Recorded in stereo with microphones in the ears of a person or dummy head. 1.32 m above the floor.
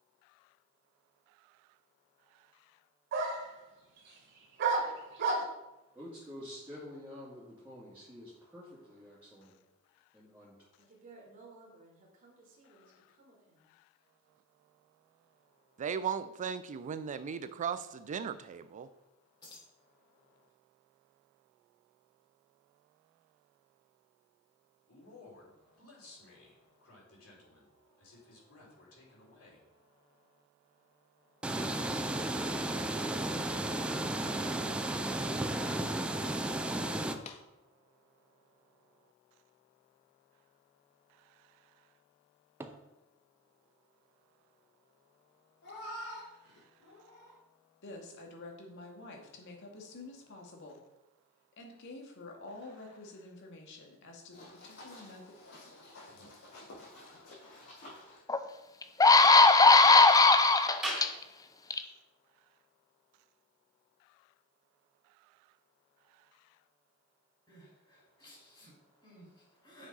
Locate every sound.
3.1 s a dog barking: 50° right (ahead or behind), 1.6 m
6.0 s a man speaking: 10° right (ahead or behind), 2.5 m
10.8 s a woman speaking: 45° right (ahead or behind), 2.5 m
15.8 s a woman speaking: 45° right (ahead or behind), 0.5 m
19.4 s keys jangling: 30° left (ahead or behind), 2.5 m
24.9 s a man speaking: 85° left, 5 m
31.4 s a hiss: 5° right (ahead or behind), 0.5 m
37.2 s a pop: 40° left (ahead or behind), 1.1 m
42.6 s a cupboard door: 15° right (ahead or behind), 0.7 m
45.6 s a cat meowing: 65° left (ahead or behind), 4 m
47.8 s a woman speaking: 70° left (ahead or behind), 2 m
54.3 s running footsteps: 60° left (ahead or behind), 3.5 m; by 58.2 s 40° left (ahead or behind), 5 m
58.3 s a scream: 15° left (ahead or behind), 0.6 m
60.8 s a clap: centre (ahead or behind), 4 m
67.5 s crying: 25° left (ahead or behind), 5 m